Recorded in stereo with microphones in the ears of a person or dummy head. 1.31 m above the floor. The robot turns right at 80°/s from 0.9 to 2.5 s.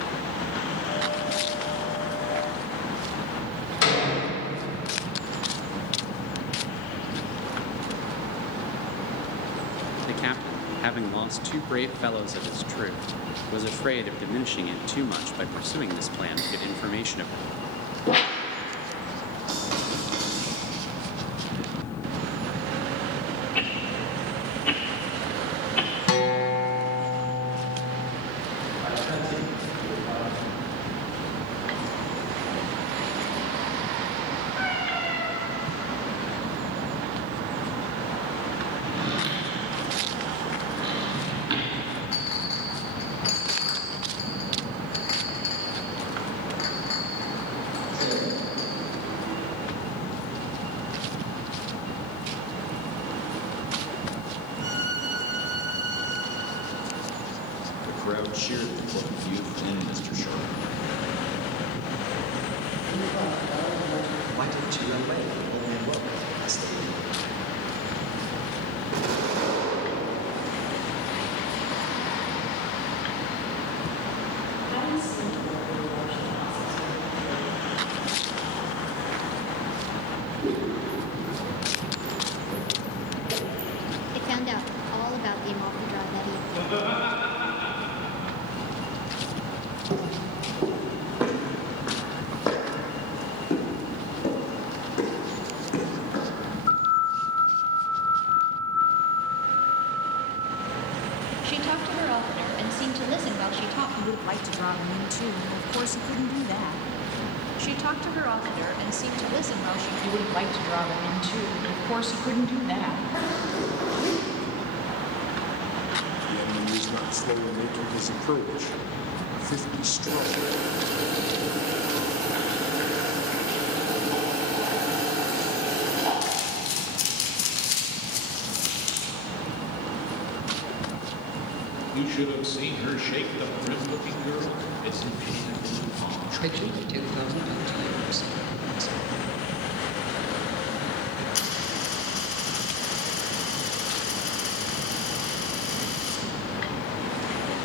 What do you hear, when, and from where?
3.8 s a door slam: 75° left (ahead or behind), 4.5 m
10.1 s a man speaking: 50° left (ahead or behind), 0.5 m
16.4 s cutlery clinking: 80° right, 6 m
18.1 s a whoosh: 40° left (ahead or behind), 1.2 m
19.5 s writing: 50° right (ahead or behind), 7 m
23.6 s a whoosh: 10° left (ahead or behind), 1.5 m
26.1 s a guitar: 70° left (ahead or behind), 1.3 m
28.8 s a man speaking: 30° right (ahead or behind), 7.5 m
34.6 s a cat meowing: centre (ahead or behind), 5.5 m
38.8 s a drawer: 25° right (ahead or behind), 3.5 m
42.1 s a clink: 30° left (ahead or behind), 0.8 m
47.9 s a man speaking: 80° right, 5.5 m
54.6 s a violin: 15° right (ahead or behind), 1.8 m
57.9 s a man speaking: 60° left (ahead or behind), 1.2 m
62.9 s a man speaking: 65° left (ahead or behind), 4.5 m
64.3 s a man speaking: 75° right (ahead or behind), 1.9 m
68.9 s an explosion: 60° right (ahead or behind), 3 m
74.7 s a woman speaking: 60° left (ahead or behind), 5 m
80.4 s scissors: 20° right (ahead or behind), 2.5 m
84.1 s a woman speaking: 50° left (ahead or behind), 0.8 m
86.5 s laughter: 65° left (ahead or behind), 2.5 m
89.9 s footsteps: 35° right (ahead or behind), 3.5 m; by 96.3 s 60° left (ahead or behind), 6 m
96.7 s a siren: 35° left (ahead or behind), 4.5 m; by 99.8 s 45° left (ahead or behind), 3 m
101.4 s a woman speaking: 35° right (ahead or behind), 1.4 m
104.0 s a woman speaking: 55° left (ahead or behind), 0.5 m
107.6 s a woman speaking: 75° right (ahead or behind), 1.0 m
110.0 s a woman speaking: centre (ahead or behind), 1.7 m
113.1 s a zipper: 20° left (ahead or behind), 2.5 m
116.3 s a man speaking: 70° left (ahead or behind), 0.9 m
120.1 s boiling: 15° right (ahead or behind), 5 m
126.2 s crumpling: 85° left, 3 m
131.9 s a man speaking: 60° left (ahead or behind), 1.7 m
136.4 s a man speaking: 50° right (ahead or behind), 1.5 m
141.3 s a dropped coin: 40° left (ahead or behind), 1.5 m